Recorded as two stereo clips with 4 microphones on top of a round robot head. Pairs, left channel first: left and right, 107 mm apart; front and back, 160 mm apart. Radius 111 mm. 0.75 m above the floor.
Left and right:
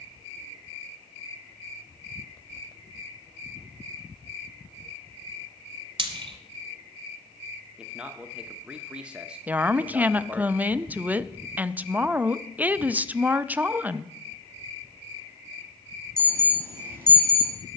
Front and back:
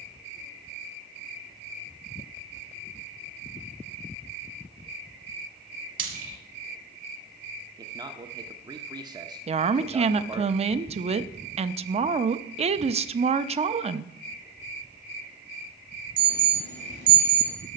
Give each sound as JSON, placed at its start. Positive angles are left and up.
{"t": 6.0, "sound": "frying", "azimuth_deg": -130, "distance_m": 1.4}
{"t": 7.8, "sound": "a man speaking", "azimuth_deg": -160, "distance_m": 0.9}
{"t": 9.5, "sound": "a woman speaking", "azimuth_deg": -160, "distance_m": 0.6}
{"t": 16.2, "sound": "an alarm", "azimuth_deg": -160, "distance_m": 4.0}